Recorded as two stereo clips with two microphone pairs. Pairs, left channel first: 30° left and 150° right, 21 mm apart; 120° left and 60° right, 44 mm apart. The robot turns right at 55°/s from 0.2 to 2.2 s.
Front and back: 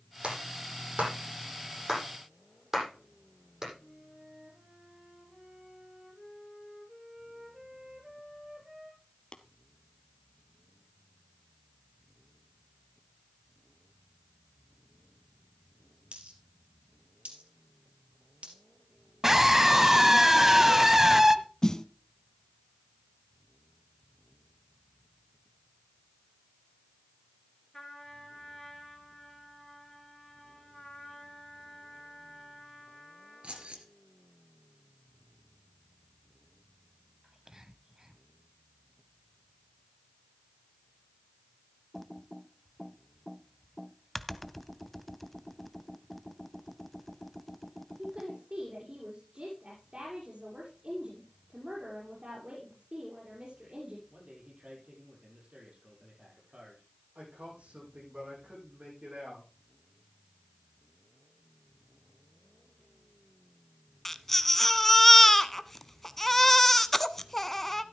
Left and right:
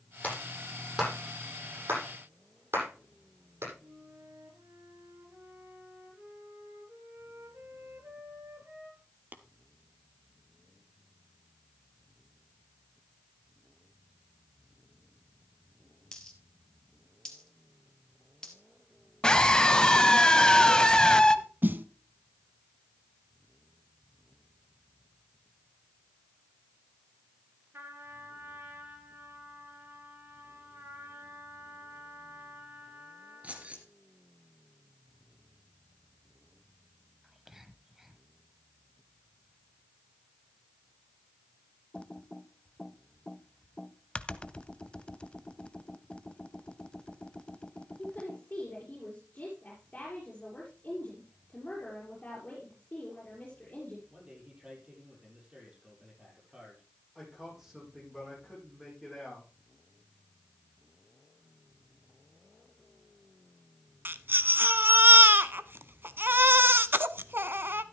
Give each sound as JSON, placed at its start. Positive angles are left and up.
{"t": 0.2, "sound": "a clap", "azimuth_deg": 175, "distance_m": 9.0}
{"t": 3.8, "sound": "a flute", "azimuth_deg": -85, "distance_m": 5.0}
{"t": 9.3, "sound": "tapping", "azimuth_deg": -15, "distance_m": 1.0}
{"t": 16.1, "sound": "a dropped coin", "azimuth_deg": -165, "distance_m": 2.5}
{"t": 19.2, "sound": "a scream", "azimuth_deg": 160, "distance_m": 1.2}
{"t": 21.6, "sound": "a snare drum", "azimuth_deg": -30, "distance_m": 0.7}
{"t": 27.7, "sound": "a trumpet", "azimuth_deg": -45, "distance_m": 3.5}
{"t": 33.4, "sound": "keys jangling", "azimuth_deg": -120, "distance_m": 3.0}
{"t": 37.2, "sound": "whispering", "azimuth_deg": -140, "distance_m": 1.0}
{"t": 41.9, "sound": "typing on a keyboard", "azimuth_deg": 110, "distance_m": 0.6}
{"t": 48.0, "sound": "a woman speaking", "azimuth_deg": 180, "distance_m": 6.0}
{"t": 54.1, "sound": "a man speaking", "azimuth_deg": -130, "distance_m": 7.0}
{"t": 57.1, "sound": "a man speaking", "azimuth_deg": -145, "distance_m": 9.5}
{"t": 64.0, "sound": "a baby crying", "azimuth_deg": -45, "distance_m": 0.7}